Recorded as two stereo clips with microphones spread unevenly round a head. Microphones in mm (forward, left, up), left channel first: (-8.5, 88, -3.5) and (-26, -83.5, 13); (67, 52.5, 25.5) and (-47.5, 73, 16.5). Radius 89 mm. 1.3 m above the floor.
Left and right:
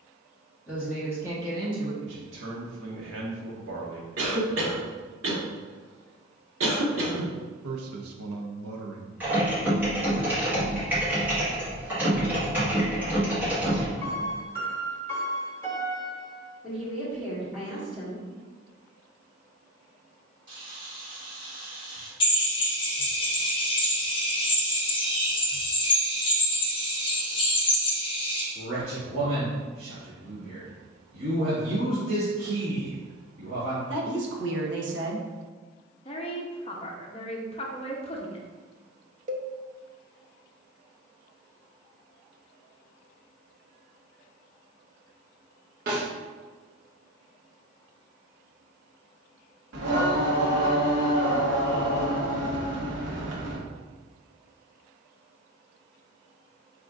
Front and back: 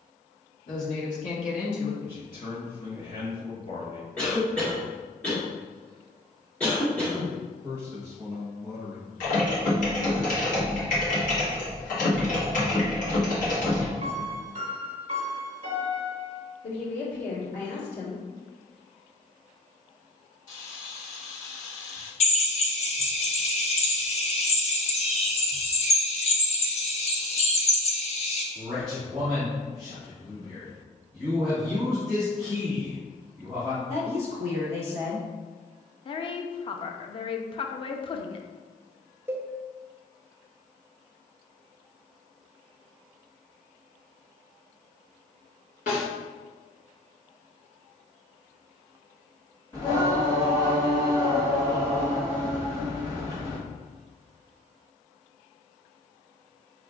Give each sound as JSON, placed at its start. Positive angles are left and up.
{"t": 0.7, "sound": "a woman speaking", "azimuth_deg": -10, "distance_m": 1.4}
{"t": 2.0, "sound": "a man speaking", "azimuth_deg": -70, "distance_m": 1.3}
{"t": 4.2, "sound": "a cough", "azimuth_deg": -95, "distance_m": 1.4}
{"t": 7.6, "sound": "a man speaking", "azimuth_deg": -90, "distance_m": 0.6}
{"t": 9.2, "sound": "typing on a keyboard", "azimuth_deg": -15, "distance_m": 1.4}
{"t": 14.0, "sound": "a piano", "azimuth_deg": 160, "distance_m": 0.9}
{"t": 16.6, "sound": "a woman speaking", "azimuth_deg": -10, "distance_m": 2.0}
{"t": 20.5, "sound": "a camera shutter", "azimuth_deg": -30, "distance_m": 1.7}
{"t": 22.2, "sound": "a drill", "azimuth_deg": 20, "distance_m": 0.6}
{"t": 28.6, "sound": "a man speaking", "azimuth_deg": -95, "distance_m": 1.8}
{"t": 33.9, "sound": "a woman speaking", "azimuth_deg": -65, "distance_m": 0.9}
{"t": 36.0, "sound": "a woman speaking", "azimuth_deg": 35, "distance_m": 0.6}
{"t": 39.3, "sound": "a cowbell", "azimuth_deg": -125, "distance_m": 0.5}
{"t": 45.9, "sound": "a snare drum", "azimuth_deg": -55, "distance_m": 1.5}
{"t": 49.7, "sound": "singing", "azimuth_deg": -85, "distance_m": 1.0}